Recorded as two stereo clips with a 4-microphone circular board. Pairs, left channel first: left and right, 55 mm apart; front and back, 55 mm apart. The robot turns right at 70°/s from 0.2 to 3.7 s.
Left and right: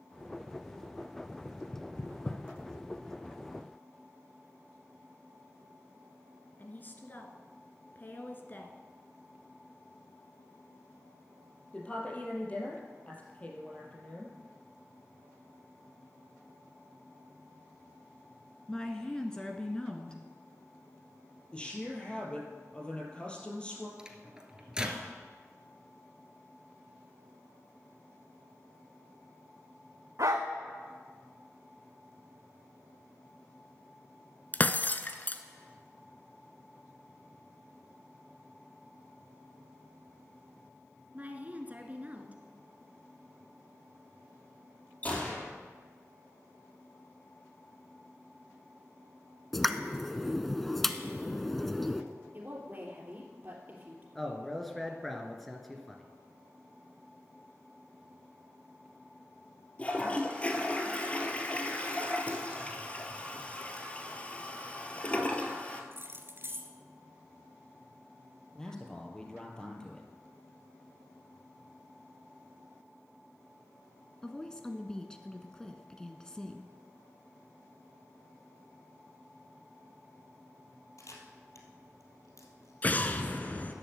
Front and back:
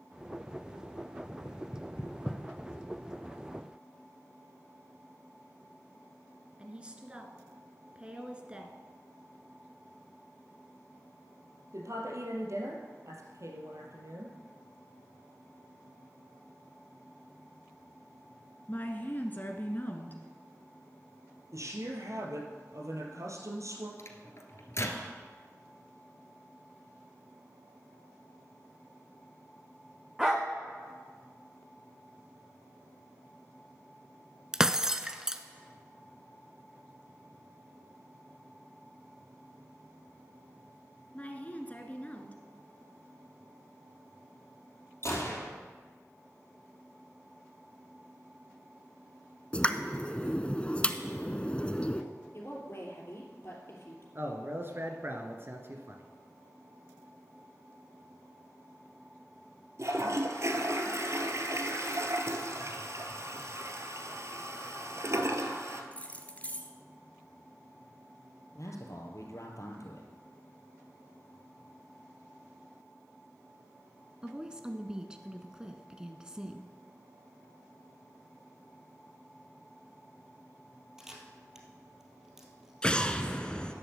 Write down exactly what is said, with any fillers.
And he stood up, pale as death. Did Papa eat any dinner? Asked Katie one afternoon. My hands are benumbed. The sheer habit of an accustomed swim. My hands are benumbed. Oh, Rose Red Brown would sound too funny. Last of all, we dropped onto it. A voice on the beach under the cliff began to sing.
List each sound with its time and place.
1.4 s knocking: straight ahead, 1.6 m; by 2.4 s 70° left, 1.6 m
6.6 s a woman speaking: 120° left, 1.7 m
11.7 s a woman speaking: 155° left, 3 m
18.7 s a woman speaking: 25° left, 1.3 m
21.5 s a woman speaking: 160° left, 2.5 m
24.0 s a microwave: 15° right, 1.7 m
30.2 s a dog barking: 100° right, 2.5 m
34.5 s breaking glass: 105° left, 0.8 m
41.1 s a woman speaking: 45° right, 1.7 m
45.0 s a gunshot: 35° left, 4 m
49.5 s a pop: 10° left, 0.9 m
52.3 s a woman speaking: 35° right, 3 m
54.1 s a man speaking: straight behind, 1.9 m
59.8 s a toilet flushing: 155° left, 1.4 m
65.9 s keys jangling: 60° right, 1.2 m
68.5 s a man speaking: 15° left, 2.5 m
74.2 s a woman speaking: 135° left, 1.1 m
81.0 s a camera shutter: 100° left, 2 m
82.8 s an explosion: 60° left, 1.0 m